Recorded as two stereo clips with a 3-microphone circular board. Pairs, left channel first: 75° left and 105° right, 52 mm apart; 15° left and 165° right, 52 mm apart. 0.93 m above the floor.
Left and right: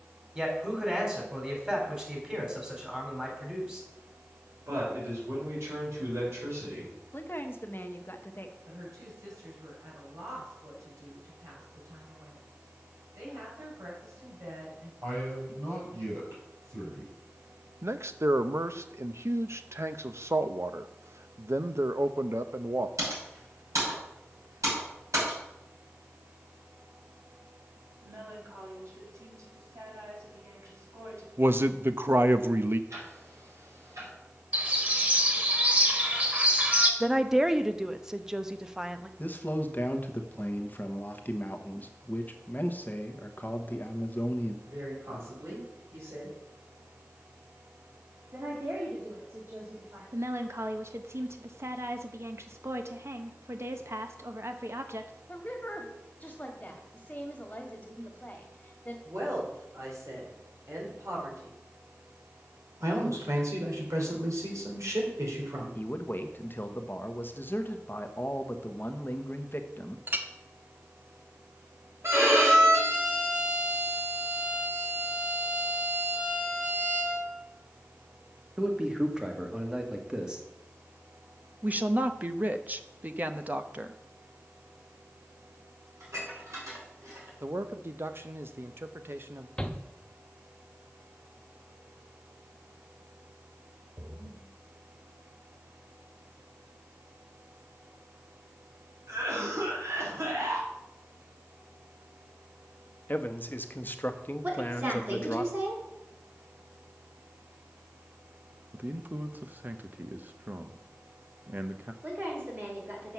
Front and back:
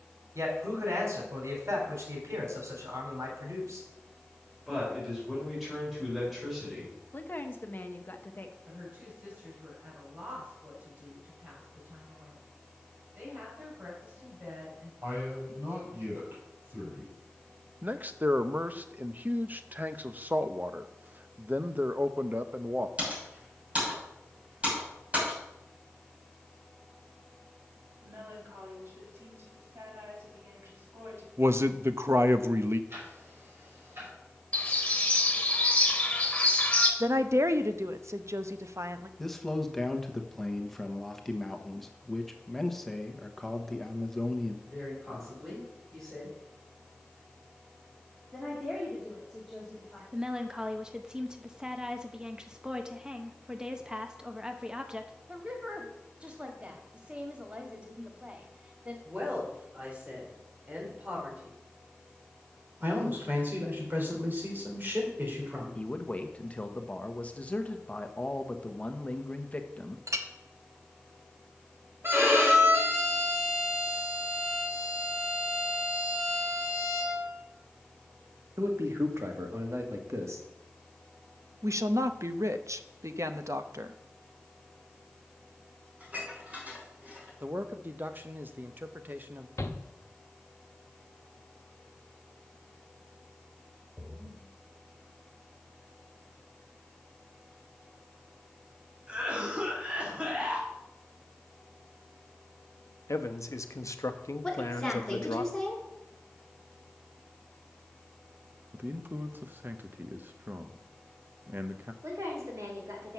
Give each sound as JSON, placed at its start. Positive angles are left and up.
{"t": 0.3, "sound": "a man speaking", "azimuth_deg": 180, "distance_m": 4.0}
{"t": 4.7, "sound": "a man speaking", "azimuth_deg": -75, "distance_m": 4.5}
{"t": 7.1, "sound": "a woman speaking", "azimuth_deg": 50, "distance_m": 1.0}
{"t": 8.7, "sound": "a woman speaking", "azimuth_deg": -105, "distance_m": 5.5}
{"t": 15.0, "sound": "a man speaking", "azimuth_deg": -120, "distance_m": 5.5}
{"t": 17.8, "sound": "a man speaking", "azimuth_deg": -115, "distance_m": 0.6}
{"t": 23.0, "sound": "typing on a keyboard", "azimuth_deg": -100, "distance_m": 6.0}
{"t": 28.0, "sound": "a woman speaking", "azimuth_deg": -125, "distance_m": 5.0}
{"t": 31.4, "sound": "a man speaking", "azimuth_deg": -140, "distance_m": 0.7}
{"t": 32.9, "sound": "ticking", "azimuth_deg": -120, "distance_m": 5.5}
{"t": 34.5, "sound": "a bird", "azimuth_deg": -45, "distance_m": 1.3}
{"t": 37.0, "sound": "a woman speaking", "azimuth_deg": 175, "distance_m": 0.6}
{"t": 39.2, "sound": "a man speaking", "azimuth_deg": 100, "distance_m": 1.0}
{"t": 44.6, "sound": "a woman speaking", "azimuth_deg": -70, "distance_m": 5.0}
{"t": 48.3, "sound": "a woman speaking", "azimuth_deg": -75, "distance_m": 2.5}
{"t": 50.1, "sound": "a woman speaking", "azimuth_deg": -90, "distance_m": 0.8}
{"t": 55.3, "sound": "a woman speaking", "azimuth_deg": 135, "distance_m": 1.6}
{"t": 59.0, "sound": "a woman speaking", "azimuth_deg": -105, "distance_m": 3.5}
{"t": 62.8, "sound": "a man speaking", "azimuth_deg": -115, "distance_m": 3.0}
{"t": 65.8, "sound": "a man speaking", "azimuth_deg": 70, "distance_m": 0.9}
{"t": 70.1, "sound": "a clink", "azimuth_deg": -150, "distance_m": 0.8}
{"t": 72.0, "sound": "a violin", "azimuth_deg": -130, "distance_m": 2.5}
{"t": 78.6, "sound": "a man speaking", "azimuth_deg": 180, "distance_m": 1.6}
{"t": 81.6, "sound": "a woman speaking", "azimuth_deg": -160, "distance_m": 0.6}
{"t": 86.0, "sound": "dishes clattering", "azimuth_deg": -100, "distance_m": 6.0}
{"t": 87.4, "sound": "a man speaking", "azimuth_deg": -125, "distance_m": 0.7}
{"t": 89.6, "sound": "a shout", "azimuth_deg": 5, "distance_m": 1.0}
{"t": 94.0, "sound": "a splash", "azimuth_deg": -110, "distance_m": 1.7}
{"t": 99.1, "sound": "a cough", "azimuth_deg": -100, "distance_m": 2.0}
{"t": 103.1, "sound": "a man speaking", "azimuth_deg": 25, "distance_m": 0.8}
{"t": 104.4, "sound": "a woman speaking", "azimuth_deg": -60, "distance_m": 2.5}
{"t": 108.7, "sound": "a man speaking", "azimuth_deg": -140, "distance_m": 0.8}
{"t": 112.0, "sound": "a woman speaking", "azimuth_deg": -150, "distance_m": 3.0}